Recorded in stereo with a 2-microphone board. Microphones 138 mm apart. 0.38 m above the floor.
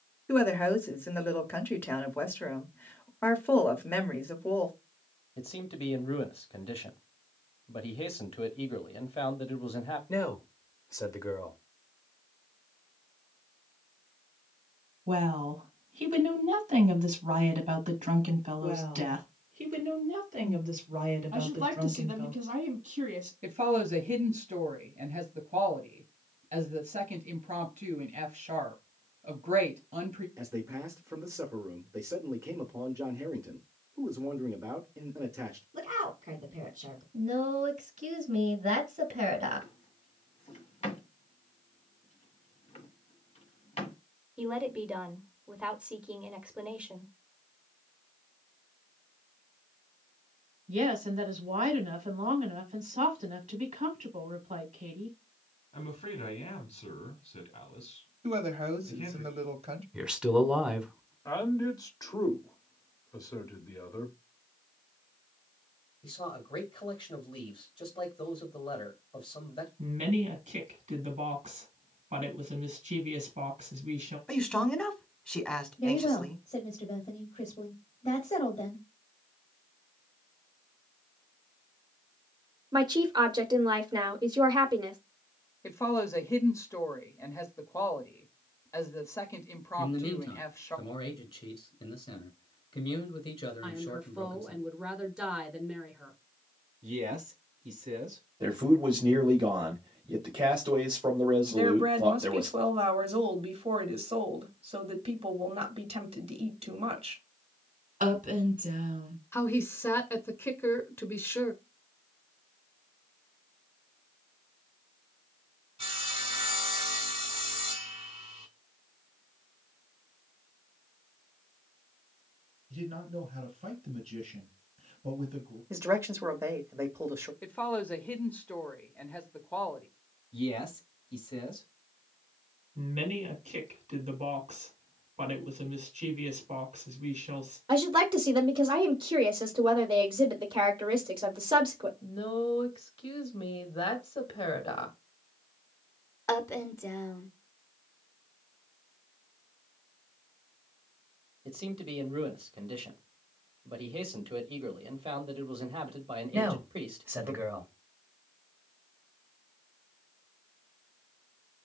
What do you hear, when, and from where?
0.3 s a woman speaking: 15° left (ahead or behind), 1.2 m
5.4 s a man speaking: 45° left (ahead or behind), 1.2 m
10.1 s a man speaking: 25° left (ahead or behind), 1.2 m
15.1 s a woman speaking: 60° right (ahead or behind), 3 m
18.6 s a woman speaking: 70° right (ahead or behind), 3.5 m
21.3 s a woman speaking: 65° right (ahead or behind), 3.5 m
23.4 s a woman speaking: 65° right (ahead or behind), 2.5 m
30.4 s a man speaking: 20° right (ahead or behind), 1.1 m
35.7 s a woman speaking: 70° right (ahead or behind), 3.5 m
37.1 s a woman speaking: 70° right (ahead or behind), 2 m
39.6 s a drawer: 55° left (ahead or behind), 1.7 m
44.4 s a woman speaking: 10° right (ahead or behind), 0.8 m
50.7 s a woman speaking: 65° right (ahead or behind), 3 m
55.7 s a man speaking: 60° left (ahead or behind), 2.5 m
58.2 s a woman speaking: 50° right (ahead or behind), 1.7 m
59.9 s a man speaking: 5° right (ahead or behind), 1.1 m
61.2 s a man speaking: 25° left (ahead or behind), 1.6 m
66.0 s a man speaking: 40° left (ahead or behind), 1.8 m
69.8 s a woman speaking: 65° right (ahead or behind), 3.5 m
74.3 s a man speaking: 10° left (ahead or behind), 1.0 m
75.8 s a woman speaking: 45° left (ahead or behind), 1.9 m
82.7 s a woman speaking: 30° right (ahead or behind), 0.9 m
85.6 s a woman speaking: 20° left (ahead or behind), 1.0 m
89.8 s a man speaking: 40° left (ahead or behind), 1.5 m
93.6 s a woman speaking: 5° right (ahead or behind), 1.3 m
96.8 s a man speaking: 65° right (ahead or behind), 3 m
98.4 s a man speaking: 40° right (ahead or behind), 1.7 m
101.5 s a woman speaking: 50° right (ahead or behind), 1.7 m
108.0 s a woman speaking: 70° right (ahead or behind), 3.5 m
109.3 s a woman speaking: 20° left (ahead or behind), 1.1 m
115.8 s sawing: 45° right (ahead or behind), 2 m
122.7 s a man speaking: 65° right (ahead or behind), 3.5 m
125.7 s a man speaking: 20° right (ahead or behind), 1.1 m
127.4 s a woman speaking: 10° left (ahead or behind), 0.9 m
130.3 s a man speaking: 40° left (ahead or behind), 1.7 m
132.8 s a woman speaking: 60° right (ahead or behind), 3.5 m
137.7 s a woman speaking: 35° right (ahead or behind), 0.9 m
142.0 s a woman speaking: 45° left (ahead or behind), 1.4 m
146.3 s a woman speaking: 20° left (ahead or behind), 1.0 m
151.4 s a man speaking: 45° right (ahead or behind), 1.3 m
156.3 s a man speaking: 15° right (ahead or behind), 1.9 m